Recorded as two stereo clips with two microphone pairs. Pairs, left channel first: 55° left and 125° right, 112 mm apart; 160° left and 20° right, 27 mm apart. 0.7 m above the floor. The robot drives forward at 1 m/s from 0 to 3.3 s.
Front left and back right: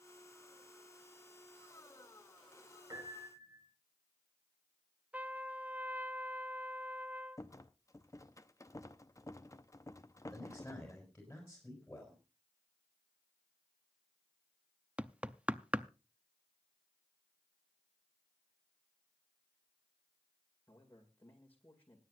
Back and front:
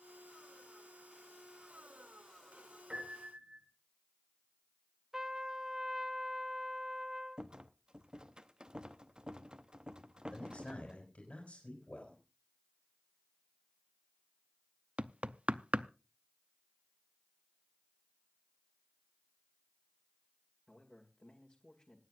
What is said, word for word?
The next night I did not sleep well. However, the man is fortunate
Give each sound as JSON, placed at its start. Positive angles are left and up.
{"t": 2.9, "sound": "a piano", "azimuth_deg": -65, "distance_m": 6.5}
{"t": 5.1, "sound": "a trumpet", "azimuth_deg": -70, "distance_m": 0.8}
{"t": 7.4, "sound": "a rattle", "azimuth_deg": 20, "distance_m": 0.7}
{"t": 10.3, "sound": "a man speaking", "azimuth_deg": 135, "distance_m": 5.0}
{"t": 15.0, "sound": "knocking", "azimuth_deg": -45, "distance_m": 0.5}
{"t": 20.7, "sound": "a man speaking", "azimuth_deg": 125, "distance_m": 2.0}